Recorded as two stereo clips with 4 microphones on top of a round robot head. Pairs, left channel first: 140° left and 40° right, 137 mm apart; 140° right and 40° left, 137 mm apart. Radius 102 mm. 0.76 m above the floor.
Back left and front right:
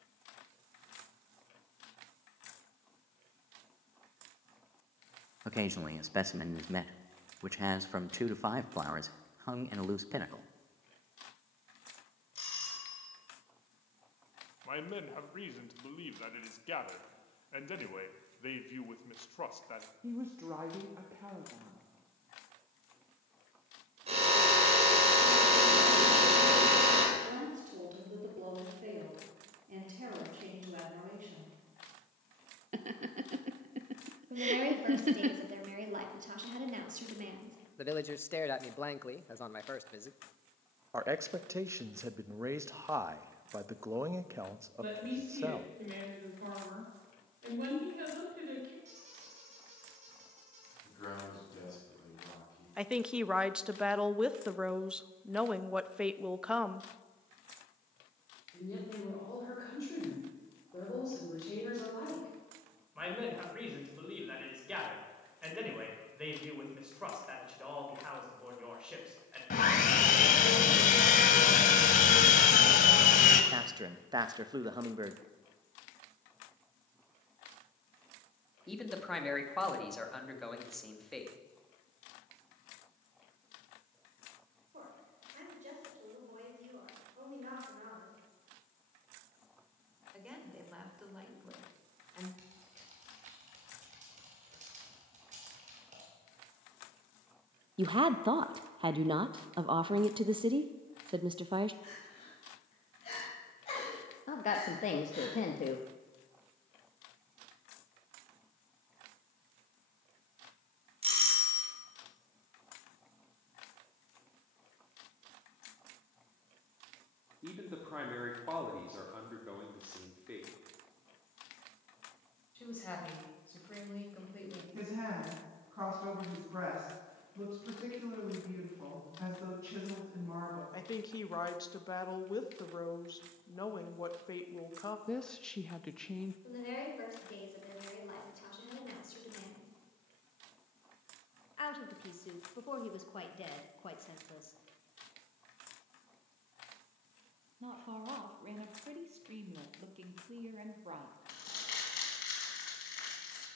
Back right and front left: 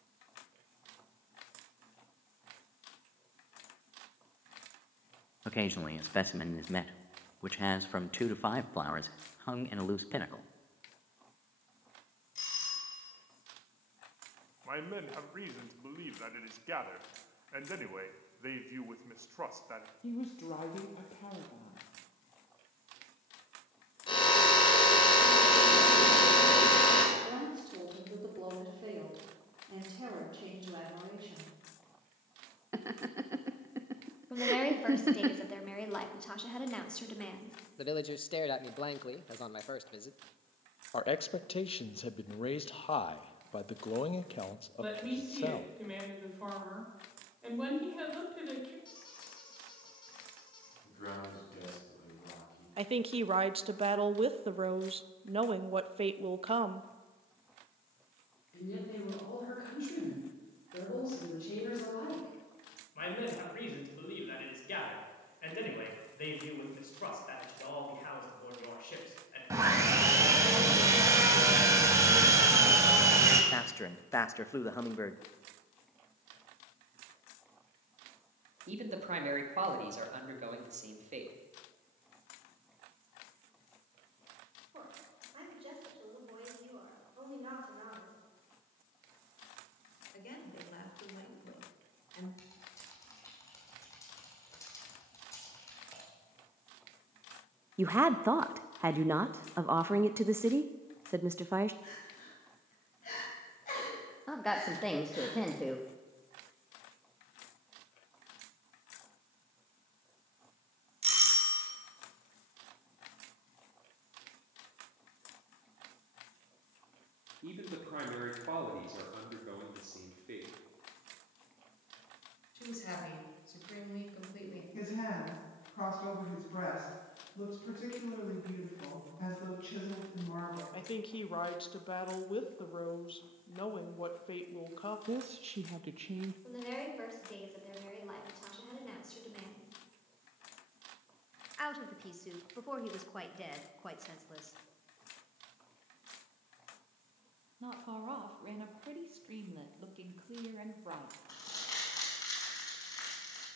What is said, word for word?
Occasionally, a specimen is met, which has from two to five flowers hung in a loose pinnacle. My men have reason to believe that it is gathered, and anyway, they view with mistrust that he was driving a caravan. Lance told him that the blow had failed, and terror changed to admiration. From the very first days of their married life, Natasha had announced her demands. The villagers stared at me blankly, as on my first visit. Our expectations had been raised high by the glowing accounts of Let me see it, commanded the farmer. And when he had looked at it, the ground was desperately rocky. I think he rides to battle with the rose, knowing what fate will come. And yet they were all her countrymen, rebels and retainers alike. My men have reason to believe that it is gathered, and anyway, they view with mistrust that it should all be housed aboard your ships, and faster and faster flew the hummingbird. Even the primary qualities are undergoing the same fate. Of course, I'm just such a little boy as you are, only not bananas. Again, they laughed delightfully, and You had thought, had you not, of offering it to the city? Said Mister Fierstein. I've got some things to attend to. Even the primary qualities are undergoing the same fate. She was happy, supremely, completely. His hand, crossed over his breast, looks particularly beautiful, as though chiseled in marble. I think he rides to battle with the rose, knowing what fate will come. This she had to change. From the very first days of their married life, Natasha had announced her demands. Out of the pea soup, before he was quite dead, quite senseless. Not far off ran a pretty streamlet, looking clear and bright.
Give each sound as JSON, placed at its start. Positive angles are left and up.
{"t": 5.5, "sound": "a man speaking", "azimuth_deg": -80, "distance_m": 0.6}
{"t": 12.3, "sound": "a doorbell", "azimuth_deg": -170, "distance_m": 8.0}
{"t": 14.7, "sound": "a man speaking", "azimuth_deg": 105, "distance_m": 1.0}
{"t": 20.0, "sound": "a woman speaking", "azimuth_deg": -110, "distance_m": 1.3}
{"t": 24.1, "sound": "a drill", "azimuth_deg": -85, "distance_m": 3.0}
{"t": 27.1, "sound": "a woman speaking", "azimuth_deg": -15, "distance_m": 2.5}
{"t": 32.7, "sound": "laughter", "azimuth_deg": -25, "distance_m": 0.8}
{"t": 34.3, "sound": "a woman speaking", "azimuth_deg": -55, "distance_m": 1.8}
{"t": 37.8, "sound": "a man speaking", "azimuth_deg": -155, "distance_m": 0.5}
{"t": 40.9, "sound": "a man speaking", "azimuth_deg": -105, "distance_m": 0.6}
{"t": 44.8, "sound": "a woman speaking", "azimuth_deg": -45, "distance_m": 4.0}
{"t": 48.9, "sound": "a squeak", "azimuth_deg": -80, "distance_m": 3.0}
{"t": 50.8, "sound": "a man speaking", "azimuth_deg": -155, "distance_m": 6.5}
{"t": 52.8, "sound": "a woman speaking", "azimuth_deg": 40, "distance_m": 0.7}
{"t": 58.5, "sound": "a woman speaking", "azimuth_deg": -155, "distance_m": 4.0}
{"t": 63.0, "sound": "a man speaking", "azimuth_deg": -125, "distance_m": 4.0}
{"t": 69.5, "sound": "sawing", "azimuth_deg": 110, "distance_m": 1.1}
{"t": 73.5, "sound": "a man speaking", "azimuth_deg": -80, "distance_m": 0.8}
{"t": 78.7, "sound": "a man speaking", "azimuth_deg": 50, "distance_m": 1.9}
{"t": 84.7, "sound": "a woman speaking", "azimuth_deg": -10, "distance_m": 4.0}
{"t": 90.1, "sound": "a woman speaking", "azimuth_deg": -125, "distance_m": 3.0}
{"t": 92.4, "sound": "typing on a keyboard", "azimuth_deg": -70, "distance_m": 3.5}
{"t": 97.8, "sound": "a woman speaking", "azimuth_deg": -25, "distance_m": 0.6}
{"t": 101.8, "sound": "crying", "azimuth_deg": -170, "distance_m": 5.5}
{"t": 104.3, "sound": "a woman speaking", "azimuth_deg": 135, "distance_m": 1.0}
{"t": 111.0, "sound": "a doorbell", "azimuth_deg": 0, "distance_m": 3.0}
{"t": 117.4, "sound": "a man speaking", "azimuth_deg": 40, "distance_m": 1.6}
{"t": 122.5, "sound": "a woman speaking", "azimuth_deg": -140, "distance_m": 3.5}
{"t": 124.7, "sound": "a woman speaking", "azimuth_deg": -105, "distance_m": 6.5}
{"t": 130.7, "sound": "a woman speaking", "azimuth_deg": -170, "distance_m": 1.2}
{"t": 135.1, "sound": "a woman speaking", "azimuth_deg": 55, "distance_m": 0.7}
{"t": 136.4, "sound": "a woman speaking", "azimuth_deg": 135, "distance_m": 3.0}
{"t": 141.6, "sound": "a woman speaking", "azimuth_deg": 135, "distance_m": 1.1}
{"t": 147.6, "sound": "a woman speaking", "azimuth_deg": -5, "distance_m": 1.0}
{"t": 151.3, "sound": "crumpling", "azimuth_deg": 155, "distance_m": 4.5}